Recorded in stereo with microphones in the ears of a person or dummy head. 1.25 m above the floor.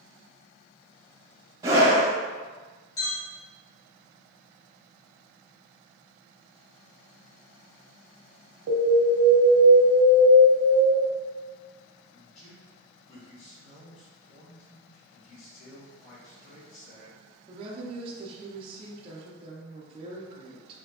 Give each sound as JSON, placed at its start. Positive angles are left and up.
{"t": 1.6, "sound": "a scream", "side_deg": -15, "distance_m": 0.9}
{"t": 3.0, "sound": "a clink", "side_deg": 85, "distance_m": 1.6}
{"t": 8.7, "sound": "an alarm", "side_deg": -70, "distance_m": 0.9}
{"t": 12.1, "sound": "a man speaking", "side_deg": 50, "distance_m": 1.7}
{"t": 17.5, "sound": "a woman speaking", "side_deg": -25, "distance_m": 0.5}